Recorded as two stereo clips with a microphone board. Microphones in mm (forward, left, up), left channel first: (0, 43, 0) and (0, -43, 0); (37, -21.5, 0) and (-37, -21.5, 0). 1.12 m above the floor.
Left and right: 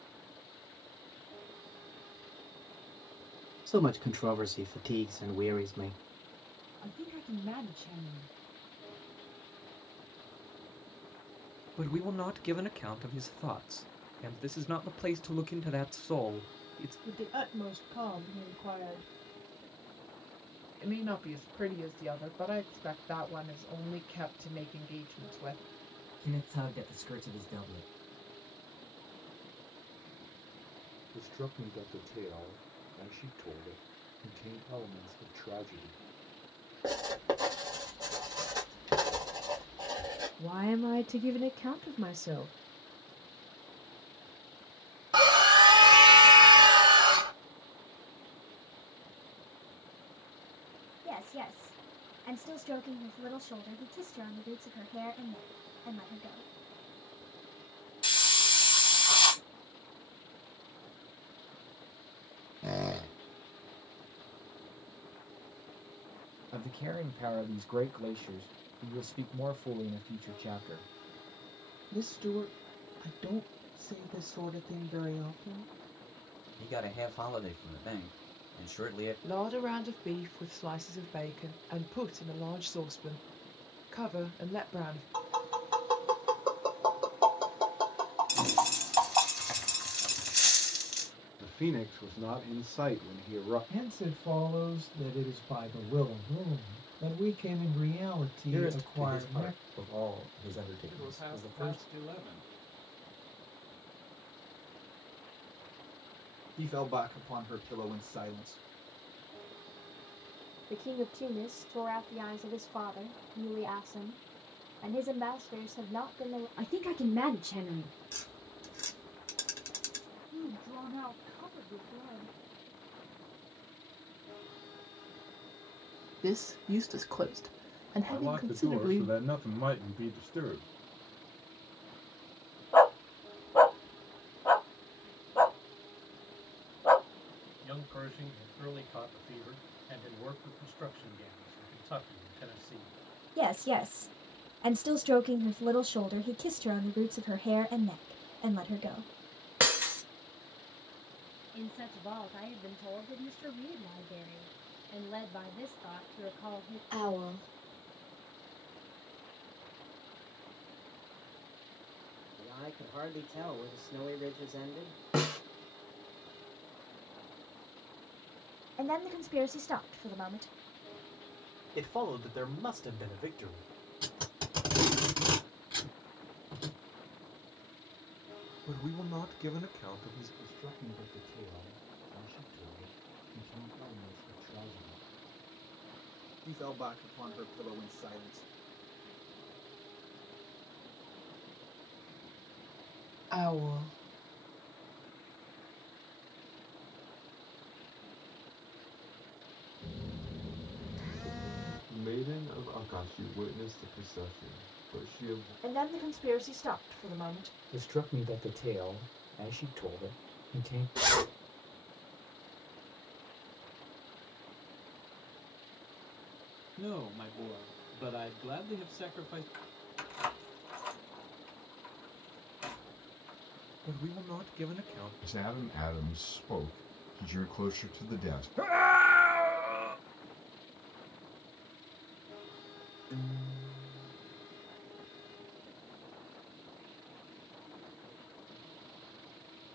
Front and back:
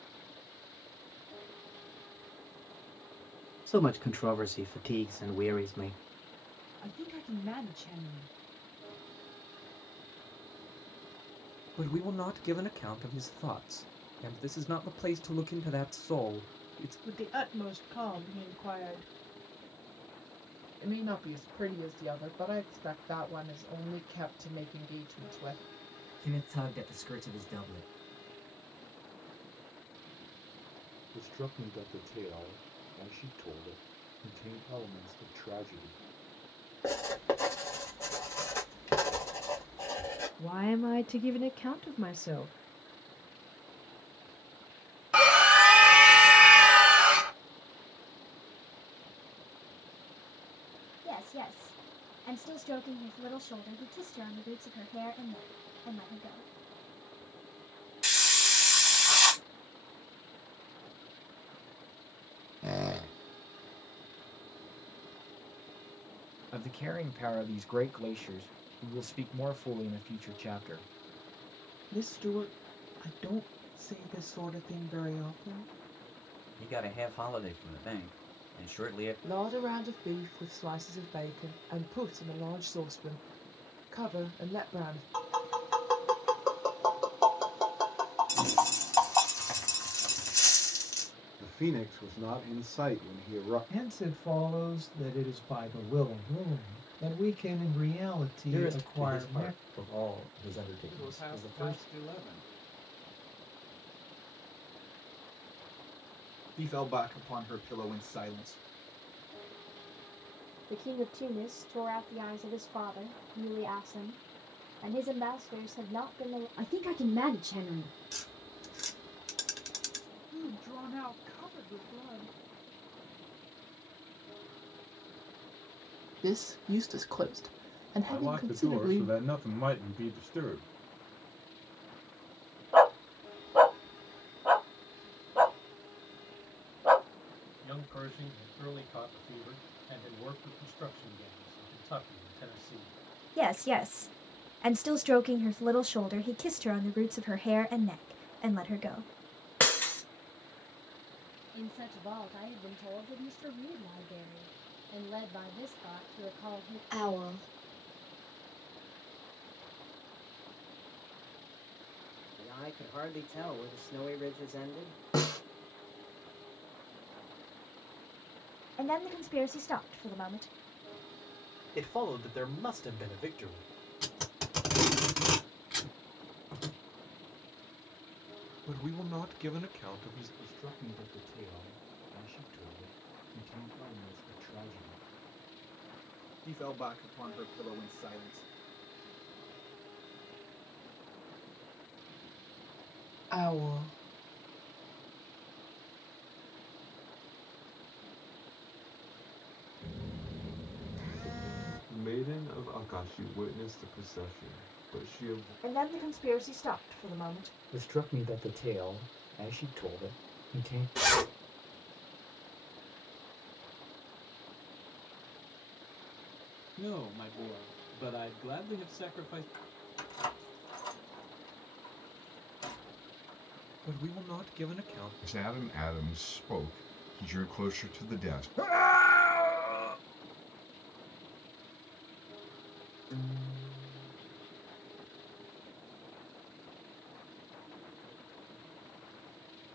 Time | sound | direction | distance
3.7 | a man speaking | 60° right | 0.8 m
6.8 | a woman speaking | 85° right | 1.5 m
11.8 | a man speaking | 15° left | 0.5 m
17.1 | a woman speaking | 85° right | 1.5 m
20.8 | a woman speaking | 160° right | 1.0 m
26.2 | a man speaking | 90° right | 1.5 m
31.1 | a man speaking | 135° right | 0.8 m
36.8 | writing | 50° right | 0.8 m
40.4 | a woman speaking | 60° right | 0.6 m
45.1 | a scream | 105° right | 0.8 m
51.0 | a woman speaking | 35° right | 0.8 m
58.0 | a hiss | 90° left | 0.7 m
62.6 | a squeak | 130° right | 0.6 m
66.5 | a man speaking | 95° right | 0.6 m
71.9 | a woman speaking | 70° right | 1.0 m
76.6 | a man speaking | 55° left | 0.8 m
79.2 | a woman speaking | 175° right | 0.7 m
85.1 | tapping | 95° right | 1.0 m
88.3 | a dropped coin | 5° left | 1.3 m
91.4 | a man speaking | 150° right | 0.8 m
93.7 | a man speaking | 85° right | 1.5 m
98.5 | a man speaking | 35° right | 1.2 m
100.9 | a man speaking | 45° right | 1.0 m
106.6 | a man speaking | 80° right | 1.4 m
110.7 | a woman speaking | 155° right | 0.5 m
116.6 | a woman speaking | 150° right | 0.6 m
118.1 | tapping | 90° left | 0.8 m
120.3 | a woman speaking | 85° right | 0.9 m
126.2 | a woman speaking | 145° right | 0.6 m
128.1 | a man speaking | 115° right | 0.7 m
132.7 | a dog barking | 130° left | 0.7 m
137.6 | a man speaking | 15° right | 1.5 m
143.4 | a woman speaking | 100° right | 0.5 m
149.6 | breaking glass | 45° right | 0.5 m
151.5 | a woman speaking | 160° left | 0.7 m
156.9 | a woman speaking | 95° right | 1.3 m
162.4 | a man speaking | 60° right | 1.2 m
165.1 | a snare drum | 10° right | 1.1 m
168.8 | a woman speaking | 45° right | 0.7 m
171.8 | a man speaking | 80° right | 1.3 m
174.0 | tape being pulled | 95° right | 1.5 m
178.7 | a man speaking | 95° left | 0.6 m
180.4 | a man speaking | 80° right | 1.6 m
186.4 | a man speaking | 55° right | 0.8 m
193.3 | a woman speaking | 50° right | 1.2 m
199.8 | a phone buzzing | 170° right | 0.8 m
201.9 | a man speaking | 75° right | 1.5 m
205.6 | a woman speaking | 50° right | 1.2 m
207.7 | a man speaking | 130° right | 0.9 m
210.9 | a zipper | 90° right | 1.4 m
216.8 | a man speaking | 25° right | 1.4 m
219.5 | keys jangling | 10° right | 0.9 m
223.8 | a man speaking | 80° right | 0.7 m
225.2 | a man speaking | 80° left | 0.9 m
228.6 | a scream | 25° right | 0.6 m
233.1 | a guitar | 30° left | 0.5 m